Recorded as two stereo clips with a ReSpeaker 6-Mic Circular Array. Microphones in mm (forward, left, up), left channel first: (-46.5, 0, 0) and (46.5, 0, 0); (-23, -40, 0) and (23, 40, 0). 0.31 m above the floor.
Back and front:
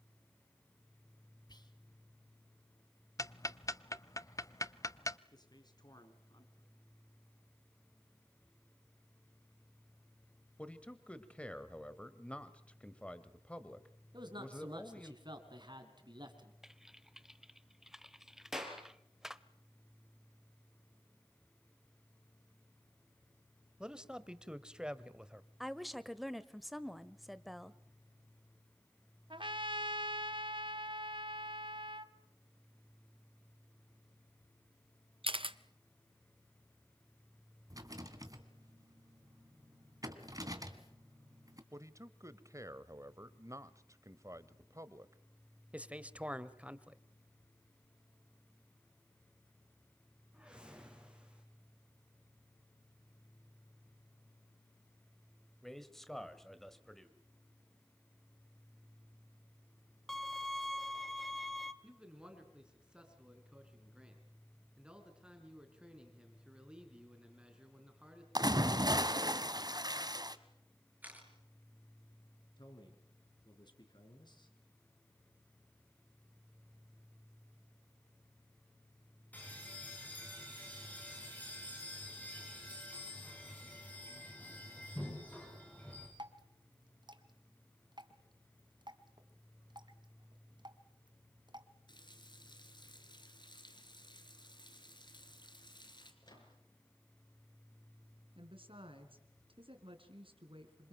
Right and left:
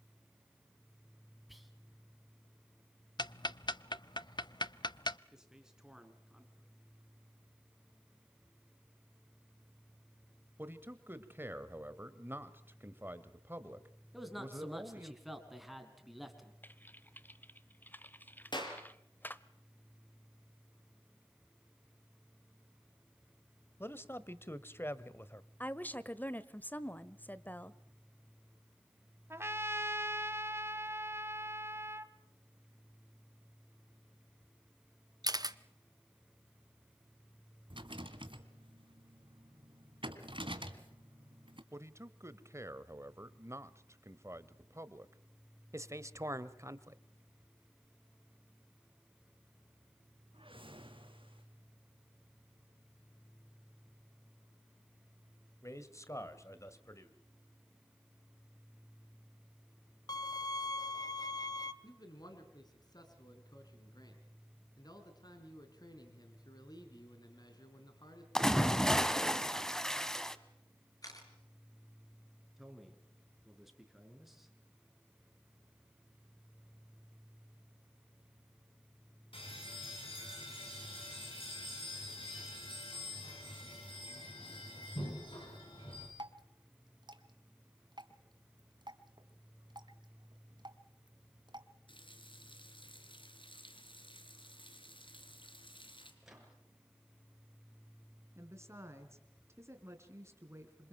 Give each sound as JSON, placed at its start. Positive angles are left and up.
{"t": 1.5, "sound": "whispering", "azimuth_deg": 150, "distance_m": 3.0}
{"t": 3.2, "sound": "ticking", "azimuth_deg": -135, "distance_m": 0.6}
{"t": 5.3, "sound": "a man speaking", "azimuth_deg": 140, "distance_m": 3.5}
{"t": 10.6, "sound": "a man speaking", "azimuth_deg": 110, "distance_m": 1.4}
{"t": 14.1, "sound": "a man speaking", "azimuth_deg": -30, "distance_m": 3.5}
{"t": 16.6, "sound": "typing on a keyboard", "azimuth_deg": -80, "distance_m": 0.9}
{"t": 18.5, "sound": "a clap", "azimuth_deg": -85, "distance_m": 5.5}
{"t": 23.8, "sound": "a man speaking", "azimuth_deg": -75, "distance_m": 1.2}
{"t": 25.6, "sound": "a woman speaking", "azimuth_deg": -85, "distance_m": 1.0}
{"t": 29.3, "sound": "a trumpet", "azimuth_deg": 0, "distance_m": 1.1}
{"t": 35.2, "sound": "a camera shutter", "azimuth_deg": 15, "distance_m": 0.9}
{"t": 37.7, "sound": "a rattle", "azimuth_deg": 45, "distance_m": 2.5}
{"t": 41.7, "sound": "a man speaking", "azimuth_deg": 25, "distance_m": 1.1}
{"t": 45.7, "sound": "a man speaking", "azimuth_deg": 60, "distance_m": 1.2}
{"t": 50.3, "sound": "a whoosh", "azimuth_deg": 80, "distance_m": 3.5}
{"t": 55.6, "sound": "a man speaking", "azimuth_deg": -95, "distance_m": 1.9}
{"t": 60.1, "sound": "a violin", "azimuth_deg": -95, "distance_m": 1.0}
{"t": 61.8, "sound": "a man speaking", "azimuth_deg": -80, "distance_m": 4.0}
{"t": 68.3, "sound": "a splash", "azimuth_deg": -35, "distance_m": 1.3}
{"t": 71.0, "sound": "a camera shutter", "azimuth_deg": -70, "distance_m": 5.5}
{"t": 72.6, "sound": "a man speaking", "azimuth_deg": 145, "distance_m": 4.0}
{"t": 79.3, "sound": "a bell", "azimuth_deg": -105, "distance_m": 9.0}
{"t": 86.2, "sound": "dripping", "azimuth_deg": 30, "distance_m": 1.9}
{"t": 91.9, "sound": "a running tap", "azimuth_deg": -145, "distance_m": 3.5}
{"t": 96.2, "sound": "a microwave", "azimuth_deg": 145, "distance_m": 6.0}
{"t": 98.3, "sound": "a woman speaking", "azimuth_deg": 0, "distance_m": 4.0}